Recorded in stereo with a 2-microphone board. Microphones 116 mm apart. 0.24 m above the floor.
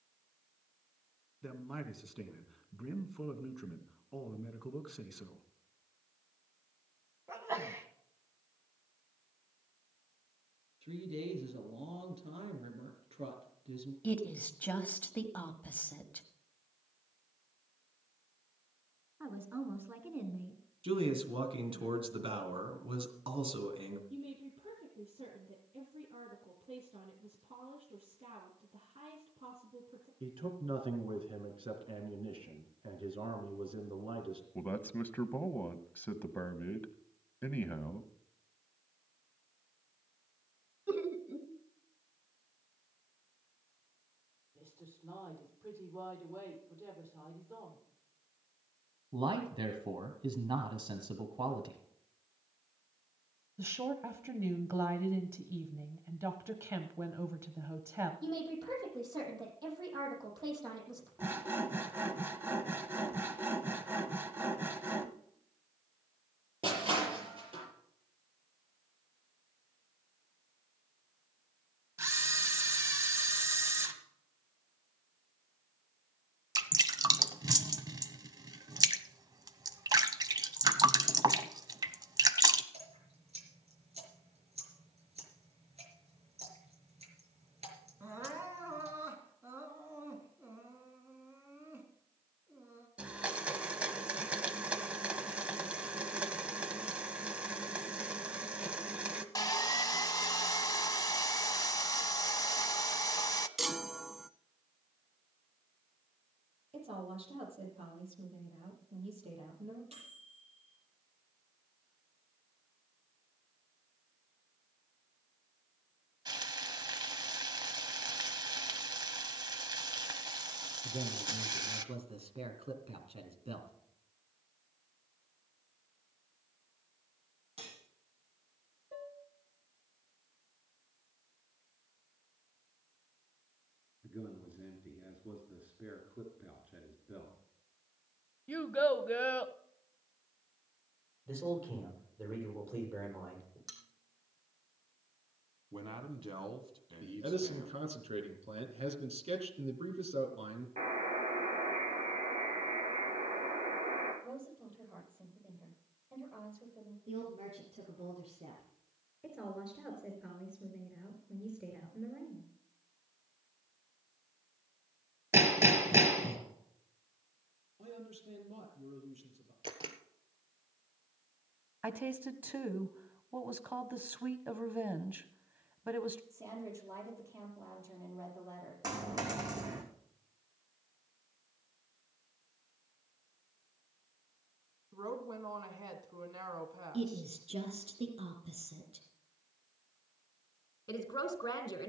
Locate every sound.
1.4 s a man speaking: centre (ahead or behind), 2 m
7.3 s a sneeze: 25° right (ahead or behind), 1.7 m
10.8 s a woman speaking: 65° right (ahead or behind), 4 m
14.0 s a woman speaking: 15° left (ahead or behind), 1.5 m
19.2 s a woman speaking: 20° right (ahead or behind), 2 m
20.8 s a man speaking: 55° right (ahead or behind), 3 m
24.1 s a woman speaking: 60° right (ahead or behind), 3 m
30.2 s a man speaking: 50° right (ahead or behind), 3.5 m
34.5 s a man speaking: 15° left (ahead or behind), 1.0 m
40.9 s laughter: 20° right (ahead or behind), 1.8 m
44.5 s a woman speaking: 20° right (ahead or behind), 6.5 m
49.1 s a man speaking: 45° right (ahead or behind), 1.4 m
53.6 s a woman speaking: 25° right (ahead or behind), 1.3 m
58.2 s a woman speaking: 40° right (ahead or behind), 7.5 m
61.2 s sawing: 20° right (ahead or behind), 1.2 m
66.6 s crushing: 50° right (ahead or behind), 6 m
72.0 s a camera shutter: 25° right (ahead or behind), 1.7 m
76.5 s dripping: 35° right (ahead or behind), 0.8 m
82.7 s dripping: 65° right (ahead or behind), 5 m
88.0 s crying: 20° right (ahead or behind), 3 m
93.0 s a blender: 10° right (ahead or behind), 1.4 m
99.3 s sawing: 35° left (ahead or behind), 0.7 m
103.6 s a chime: centre (ahead or behind), 0.5 m
106.7 s a woman speaking: 65° right (ahead or behind), 8.5 m
109.9 s a microwave: 65° right (ahead or behind), 7 m
116.2 s frying: 40° right (ahead or behind), 1.1 m
120.8 s a man speaking: 65° right (ahead or behind), 2.5 m
127.6 s cutlery clinking: 60° right (ahead or behind), 5.5 m
128.9 s dishes clattering: 15° right (ahead or behind), 2.5 m
134.0 s a man speaking: 15° right (ahead or behind), 3 m
138.5 s a child speaking: 15° left (ahead or behind), 0.8 m
141.3 s a man speaking: 20° right (ahead or behind), 7.5 m
143.7 s a bell: 30° right (ahead or behind), 3 m
145.7 s a man speaking: 50° right (ahead or behind), 2 m
147.0 s a man speaking: 65° right (ahead or behind), 3 m
150.8 s a buzzer: 90° right, 5.5 m
154.2 s a woman speaking: 15° right (ahead or behind), 7 m
157.1 s a woman speaking: 70° right (ahead or behind), 3.5 m
159.2 s a woman speaking: 10° right (ahead or behind), 3.5 m
165.3 s hammering: 25° right (ahead or behind), 4 m
167.8 s a man speaking: 80° right, 6 m
169.6 s a camera shutter: 50° right (ahead or behind), 1.4 m
171.8 s a woman speaking: 15° right (ahead or behind), 1.2 m
176.3 s a woman speaking: 25° right (ahead or behind), 6.5 m
178.8 s a dropped coin: 35° right (ahead or behind), 3.5 m
184.9 s a woman speaking: 35° right (ahead or behind), 2.5 m
186.9 s a woman speaking: 65° right (ahead or behind), 3 m
190.9 s a woman speaking: 35° left (ahead or behind), 3 m